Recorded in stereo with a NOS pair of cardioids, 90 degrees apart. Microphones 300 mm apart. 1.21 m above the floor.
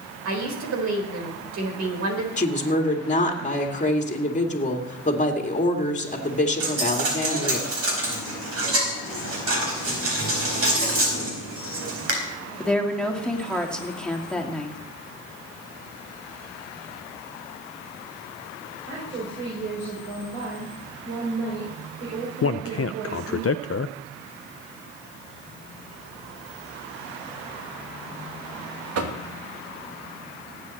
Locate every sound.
0.2 s a woman speaking: 65° right, 4 m
2.4 s a woman speaking: 25° left, 2 m
6.6 s a dropped coin: 50° right, 4 m
12.6 s a woman speaking: 5° left, 2.5 m
18.9 s a woman speaking: 40° right, 5.5 m
22.4 s a man speaking: 50° left, 0.5 m
28.9 s knocking: 55° right, 1.8 m